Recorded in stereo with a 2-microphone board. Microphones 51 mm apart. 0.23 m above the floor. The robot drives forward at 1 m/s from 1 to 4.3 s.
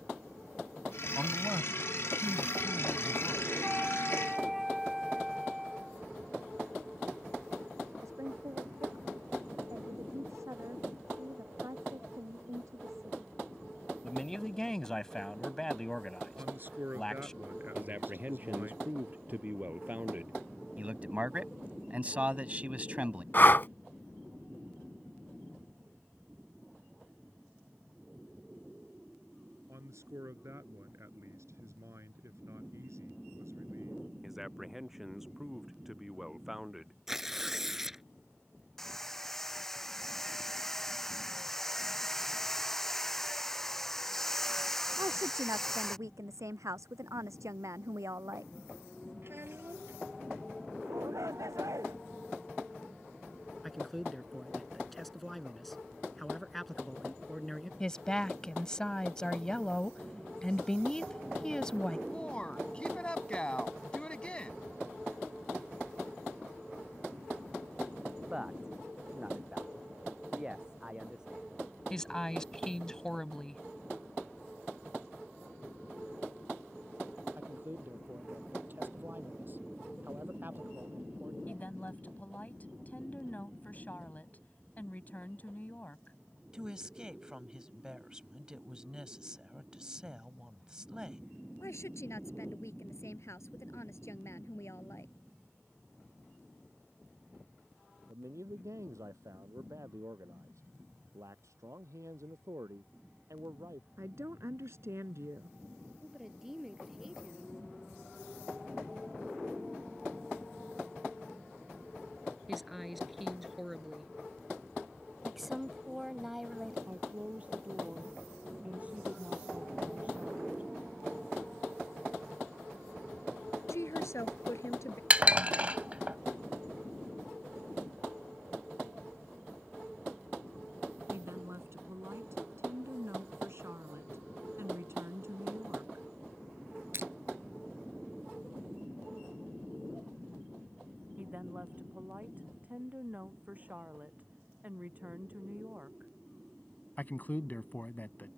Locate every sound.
1.1 s a man speaking: 10° right (ahead or behind); by 3.5 s 5° right (ahead or behind)
3.6 s a flute: 5° right (ahead or behind)
8.0 s a woman speaking: 75° right (ahead or behind)
14.0 s a man speaking: 15° left (ahead or behind)
16.4 s a man speaking: 45° right (ahead or behind)
17.7 s a man speaking: 35° right (ahead or behind)
20.8 s a man speaking: 30° right (ahead or behind)
23.3 s breathing: 40° left (ahead or behind)
29.7 s a man speaking: 70° right (ahead or behind)
34.2 s a man speaking: 5° right (ahead or behind)
37.1 s tearing paper: 5° right (ahead or behind)
38.8 s hammering: 10° left (ahead or behind)
45.0 s a woman speaking: 80° right
49.2 s a child speaking: 50° right (ahead or behind)
50.9 s a shout: 80° right
53.6 s a man speaking: 5° left (ahead or behind)
57.8 s a woman speaking: 15° left (ahead or behind)
62.1 s a woman speaking: 20° left (ahead or behind)
68.3 s a man speaking: 15° right (ahead or behind)
71.9 s a woman speaking: 15° left (ahead or behind)
77.3 s a man speaking: 40° right (ahead or behind)
81.5 s a woman speaking: 35° left (ahead or behind)
86.5 s a woman speaking: 15° right (ahead or behind)
91.6 s a woman speaking: 65° left (ahead or behind)
98.1 s a man speaking: 80° right
104.0 s a woman speaking: 65° right (ahead or behind)
106.0 s a woman speaking: 5° right (ahead or behind)
112.5 s a woman speaking: centre (ahead or behind)
115.2 s a woman speaking: centre (ahead or behind)
116.9 s a woman speaking: 25° right (ahead or behind)
123.7 s a woman speaking: 70° left (ahead or behind)
125.1 s dishes clattering: 25° right (ahead or behind)
131.1 s a woman speaking: 60° right (ahead or behind)
136.9 s crushing: 55° right (ahead or behind)
141.2 s a woman speaking: 30° right (ahead or behind)
147.0 s a man speaking: 35° left (ahead or behind)